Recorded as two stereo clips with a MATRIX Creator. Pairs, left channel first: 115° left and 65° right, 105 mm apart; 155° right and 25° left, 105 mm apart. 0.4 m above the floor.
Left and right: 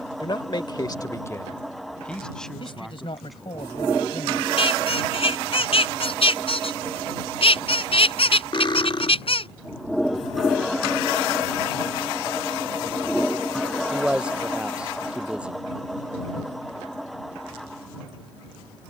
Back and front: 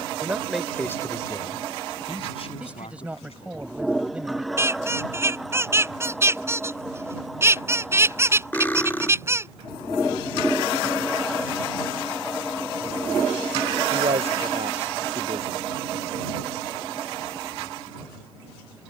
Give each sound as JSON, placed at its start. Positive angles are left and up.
{"t": 0.2, "sound": "a man speaking", "azimuth_deg": 90}
{"t": 2.6, "sound": "a man speaking", "azimuth_deg": 100}
{"t": 4.6, "sound": "a squeak", "azimuth_deg": 85}
{"t": 8.5, "sound": "cutlery clinking", "azimuth_deg": 135}
{"t": 13.9, "sound": "a man speaking", "azimuth_deg": 15}